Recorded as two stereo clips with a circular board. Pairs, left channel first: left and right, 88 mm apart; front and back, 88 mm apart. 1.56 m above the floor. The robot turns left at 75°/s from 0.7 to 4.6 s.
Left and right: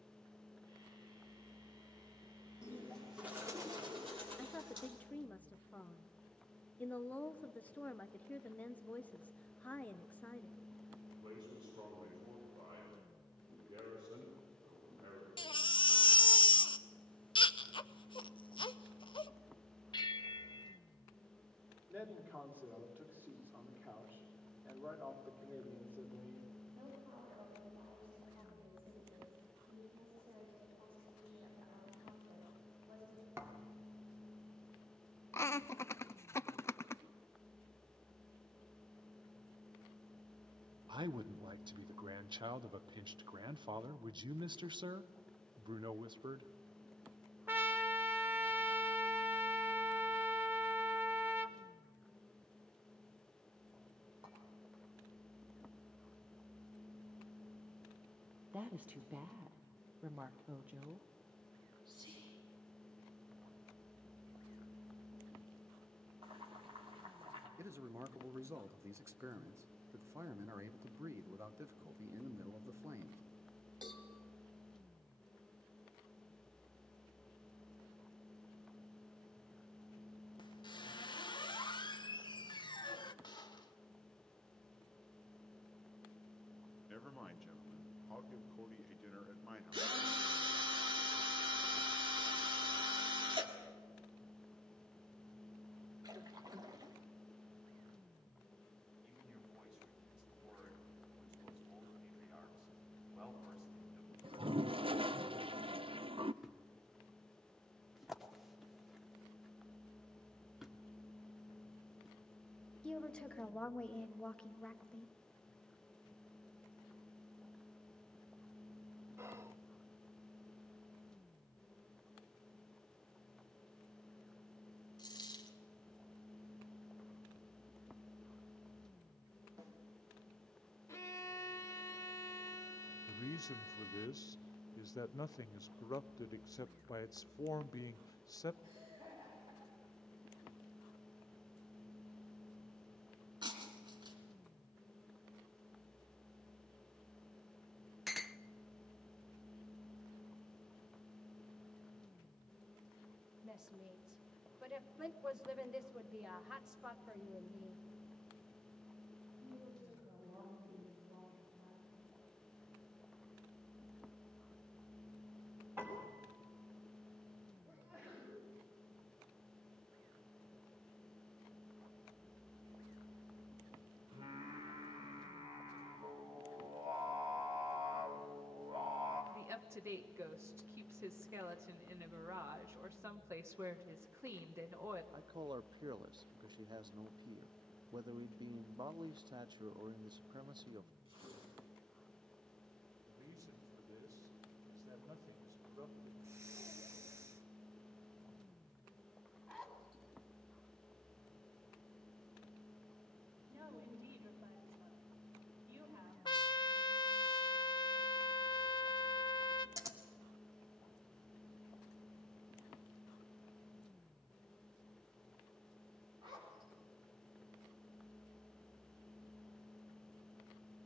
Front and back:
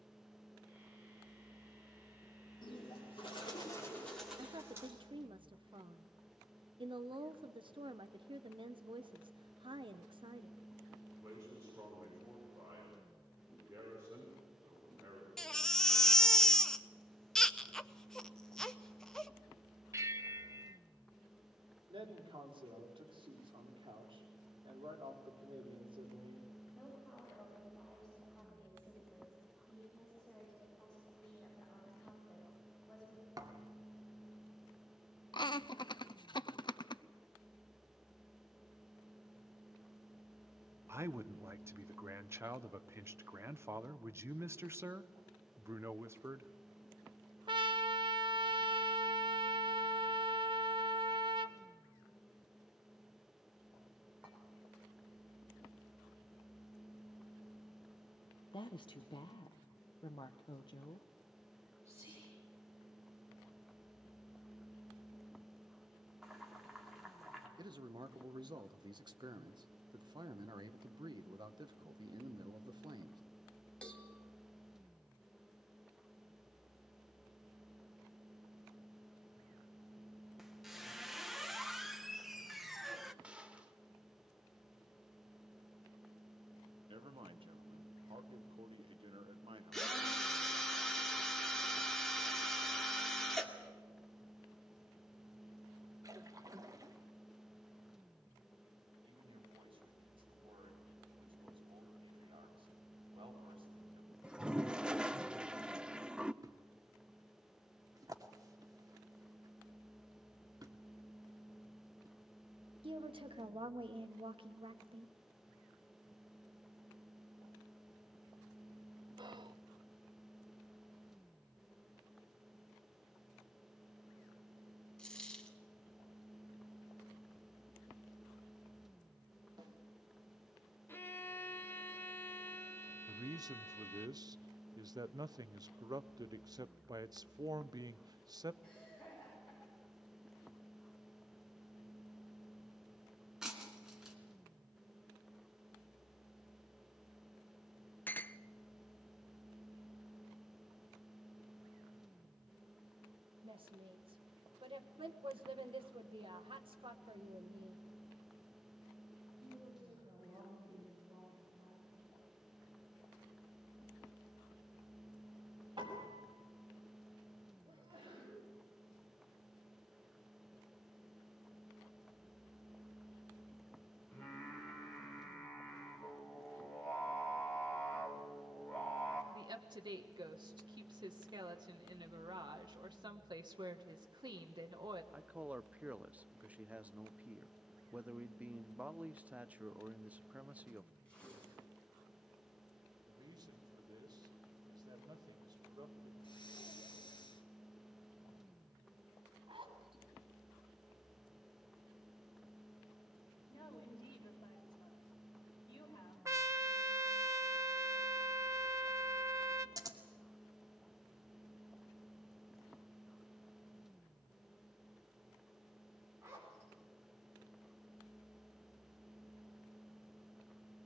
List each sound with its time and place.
2.6 s a bird: 35° left, 5 m; by 4.9 s 115° right, 5 m
4.4 s a woman speaking: straight behind, 0.7 m; by 10.6 s 165° left, 0.7 m
11.1 s a man speaking: 115° right, 6.5 m
15.4 s a baby crying: 80° left, 0.7 m
19.9 s a bell: 125° left, 0.8 m
21.9 s a man speaking: 160° right, 4.5 m
26.7 s a woman speaking: 85° right, 8 m
33.4 s a thud: 145° right, 1.8 m
35.3 s laughter: 30° left, 0.6 m
40.9 s a man speaking: 120° right, 0.8 m
47.5 s a trumpet: 155° right, 1.1 m
54.2 s a clink: 105° right, 4 m
58.5 s a woman speaking: 20° right, 0.8 m
61.9 s whispering: 125° right, 4.5 m
66.2 s boiling: 90° right, 3.5 m
67.6 s a man speaking: 150° right, 1.1 m
73.8 s a cowbell: 75° right, 2.5 m
80.4 s a squeak: 90° left, 0.8 m
83.2 s a gunshot: 105° left, 1.5 m
86.9 s a man speaking: straight behind, 1.1 m
89.7 s a drill: 85° right, 2 m
96.0 s a splash: 135° right, 1.4 m
99.0 s a man speaking: 170° right, 5.5 m
104.2 s a toilet flushing: 100° right, 0.6 m
106.4 s a thud: 175° right, 1.3 m
112.8 s a woman speaking: 170° left, 1.4 m
119.2 s whispering: 150° right, 0.6 m
125.0 s a dropped coin: 75° left, 2 m
129.6 s a snare drum: 140° right, 3.5 m
130.9 s a violin: 50° left, 0.8 m
133.1 s a man speaking: 140° left, 0.5 m
138.6 s laughter: 75° right, 9 m
143.4 s breaking glass: 95° right, 2.5 m
148.1 s a clink: 5° right, 0.5 m
153.4 s a woman speaking: 170° right, 1.4 m
159.4 s a woman speaking: 140° right, 7 m
165.8 s a piano: 155° right, 5 m
167.7 s a sneeze: 155° right, 8.5 m
174.1 s singing: 75° right, 4 m
179.3 s a woman speaking: 150° right, 1.2 m
185.1 s a man speaking: 110° right, 0.5 m
191.1 s tearing paper: 75° right, 9.5 m
193.1 s a man speaking: 140° right, 2.5 m
196.2 s breathing: 30° right, 1.0 m
199.5 s a zipper: straight behind, 3.5 m
203.5 s a woman speaking: 30° right, 4 m
206.2 s a trumpet: 125° left, 0.8 m
209.8 s scissors: 135° right, 2 m
216.2 s a zipper: 120° right, 5.5 m